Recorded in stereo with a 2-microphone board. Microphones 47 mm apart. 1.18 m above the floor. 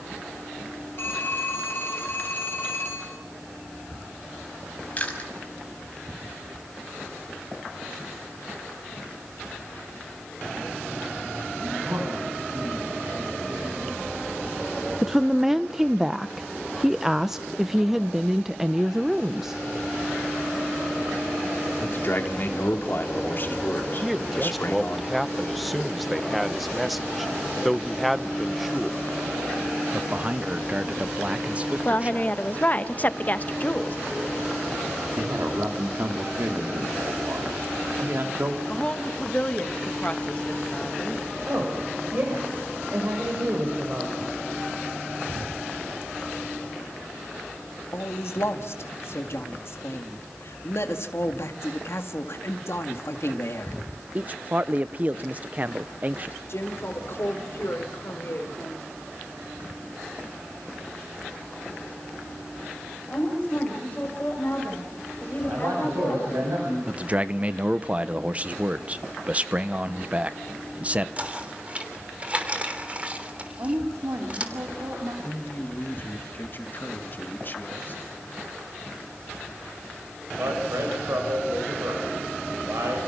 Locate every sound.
1.0 s a phone ringing: 45° left (ahead or behind), 8.5 m
5.0 s chewing: 30° left (ahead or behind), 5.5 m
11.6 s a man speaking: 65° right (ahead or behind), 9.5 m
15.0 s a woman speaking: 10° right (ahead or behind), 0.5 m
21.8 s a man speaking: 45° left (ahead or behind), 3.5 m
24.0 s a man speaking: centre (ahead or behind), 0.9 m
29.9 s a man speaking: 25° right (ahead or behind), 0.6 m
31.9 s a woman speaking: 35° left (ahead or behind), 1.0 m
35.2 s a man speaking: 50° right (ahead or behind), 2 m
38.7 s a woman speaking: 25° left (ahead or behind), 1.9 m
41.5 s a woman speaking: 40° right (ahead or behind), 6 m
47.9 s a man speaking: 60° left (ahead or behind), 2.0 m
54.1 s a man speaking: 30° right (ahead or behind), 0.6 m
56.5 s a woman speaking: 60° left (ahead or behind), 5 m
63.1 s a woman speaking: 35° left (ahead or behind), 5 m
65.5 s a man speaking: 80° right, 7 m
66.9 s a man speaking: 25° right (ahead or behind), 1.0 m
71.2 s knocking: 30° right (ahead or behind), 3 m
73.6 s a woman speaking: 80° right, 3 m
75.2 s a man speaking: 40° left (ahead or behind), 2 m
80.4 s a man speaking: 80° right, 6.5 m